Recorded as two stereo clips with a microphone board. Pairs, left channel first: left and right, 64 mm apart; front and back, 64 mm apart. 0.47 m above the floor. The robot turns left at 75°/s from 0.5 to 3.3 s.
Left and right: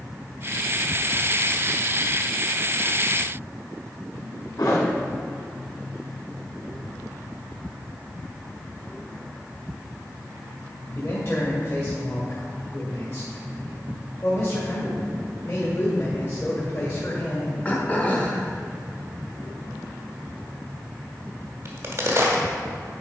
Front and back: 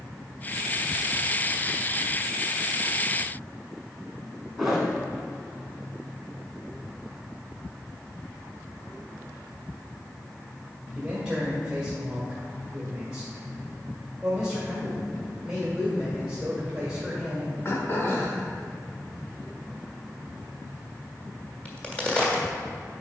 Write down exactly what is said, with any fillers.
He then turned, facing Walker, who advanced. "Well, Mister Temple made a movement as though to place her hand..."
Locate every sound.
4.6 s a thud: 90° left, 1.7 m
10.9 s a man speaking: 105° left, 1.9 m
17.6 s throat clearing: 35° left, 1.2 m
21.6 s a crack: 70° right, 1.4 m